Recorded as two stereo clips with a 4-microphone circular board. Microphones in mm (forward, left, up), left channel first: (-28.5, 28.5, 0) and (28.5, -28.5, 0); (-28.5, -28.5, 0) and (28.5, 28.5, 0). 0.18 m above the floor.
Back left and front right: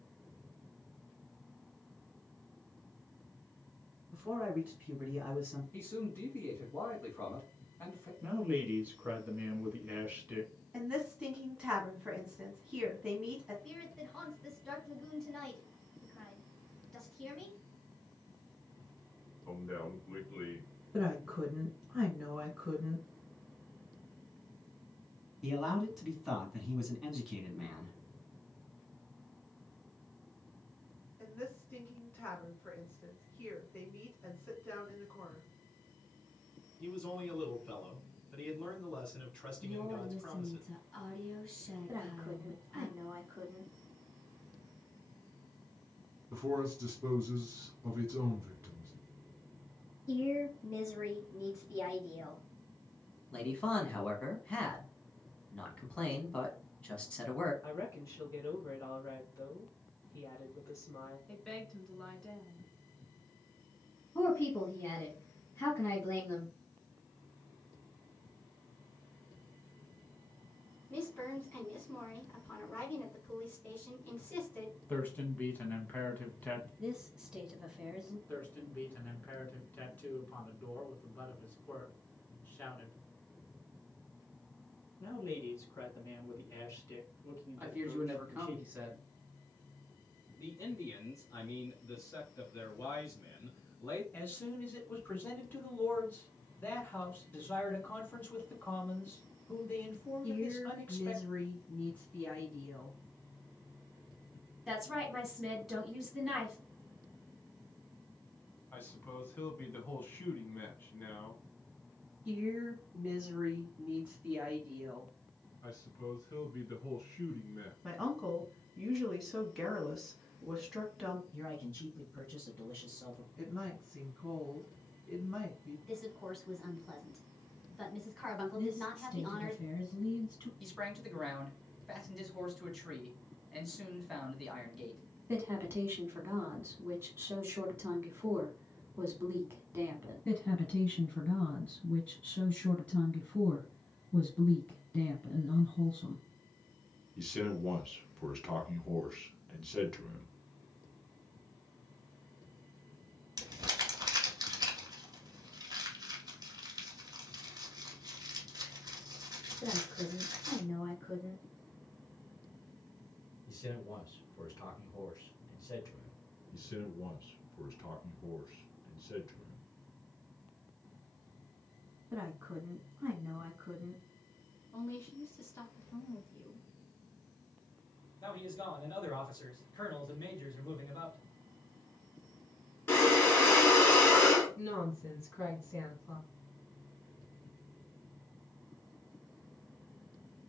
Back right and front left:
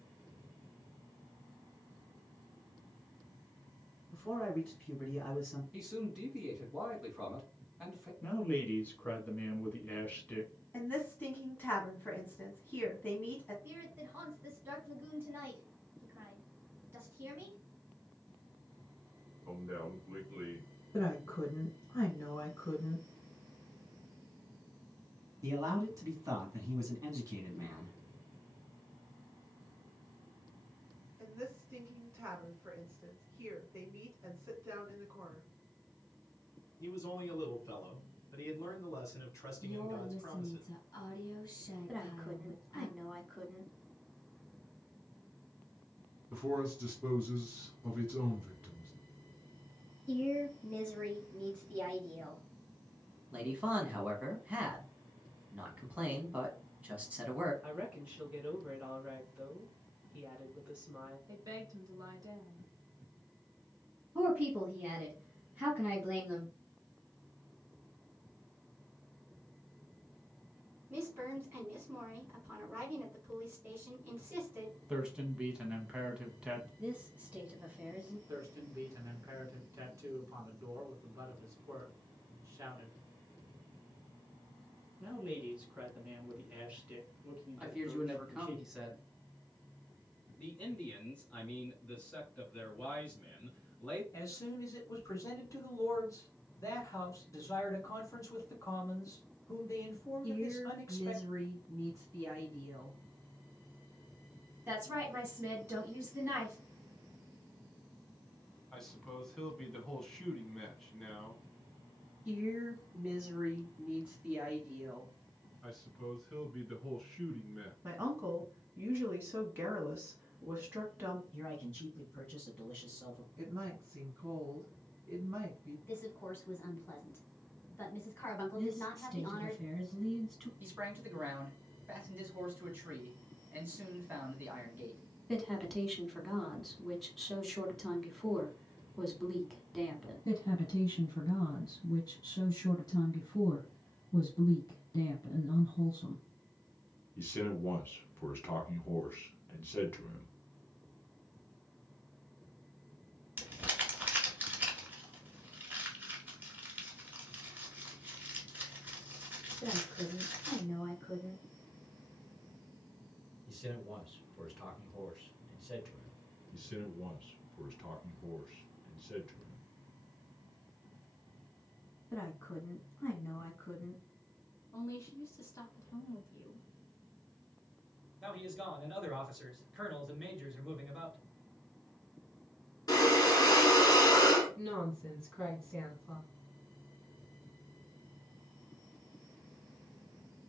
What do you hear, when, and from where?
4.1 s a man speaking: 85° right, 1.5 m
5.7 s a man speaking: 120° left, 1.9 m
8.2 s a man speaking: 85° right, 1.2 m
10.7 s a woman speaking: 110° right, 1.6 m
13.6 s a woman speaking: 60° left, 1.1 m
19.4 s a man speaking: 80° left, 1.9 m
20.9 s a woman speaking: 135° right, 1.5 m
25.4 s a man speaking: 40° left, 1.7 m
31.2 s a woman speaking: 85° left, 1.8 m
36.8 s a man speaking: 155° right, 1.9 m
39.6 s a woman speaking: 160° right, 2.0 m
41.9 s a woman speaking: 45° right, 1.1 m
46.3 s a man speaking: 20° right, 1.2 m
50.1 s a woman speaking: 155° left, 2 m
53.3 s a man speaking: 85° left, 1.1 m
57.6 s a woman speaking: 115° left, 1.4 m
61.3 s a woman speaking: 55° left, 1.5 m
64.2 s a woman speaking: 100° left, 1.4 m
70.9 s a woman speaking: 85° left, 1.9 m
74.9 s a man speaking: 110° left, 1.1 m
76.8 s a woman speaking: 20° left, 1.0 m
78.3 s a man speaking: 80° left, 1.6 m
85.0 s a man speaking: 110° left, 1.5 m
87.6 s a man speaking: 30° right, 1.2 m
90.4 s a man speaking: 155° left, 2 m
94.1 s a man speaking: 165° right, 1.4 m
100.2 s a woman speaking: 70° left, 2 m
104.7 s a woman speaking: 40° left, 1.4 m
108.7 s a man speaking: 145° left, 1.1 m
112.2 s a woman speaking: 5° right, 1.2 m
115.6 s a man speaking: 140° left, 2.5 m
117.8 s a woman speaking: 45° left, 1.1 m
121.3 s a man speaking: 165° left, 1.3 m
123.4 s a woman speaking: 65° left, 2 m
125.9 s a woman speaking: 140° right, 1.4 m
128.6 s a woman speaking: 135° left, 2.5 m
130.6 s a man speaking: 50° left, 1.3 m
135.3 s a woman speaking: 45° right, 1.1 m
140.2 s a woman speaking: 155° right, 2 m
147.2 s a man speaking: 150° right, 1.1 m
153.4 s crumpling: 20° right, 1.0 m
159.6 s a woman speaking: 170° left, 1.2 m
163.5 s a man speaking: 135° left, 2.5 m
166.5 s a man speaking: 140° left, 2.5 m
172.1 s a woman speaking: 95° right, 1.2 m
174.7 s a woman speaking: straight behind, 1.5 m
178.2 s a man speaking: 130° left, 2.0 m
182.9 s breathing: 170° right, 1.4 m
184.6 s a woman speaking: 150° left, 1.4 m